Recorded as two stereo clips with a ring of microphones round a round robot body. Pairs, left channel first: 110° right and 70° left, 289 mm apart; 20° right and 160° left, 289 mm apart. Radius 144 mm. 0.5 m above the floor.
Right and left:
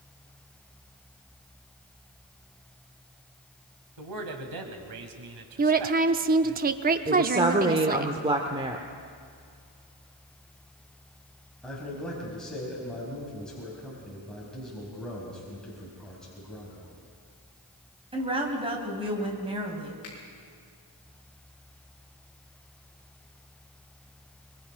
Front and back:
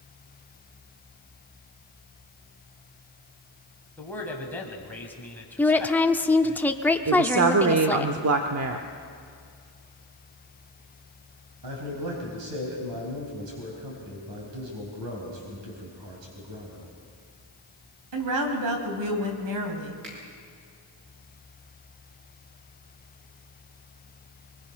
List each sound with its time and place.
4.0 s a man speaking: 60° left, 3 m
5.6 s a woman speaking: 55° left, 0.9 m
7.1 s a woman speaking: 135° left, 1.1 m
11.6 s a man speaking: 160° left, 4 m
18.1 s a woman speaking: 140° left, 3.5 m
20.0 s a finger snap: 155° right, 7 m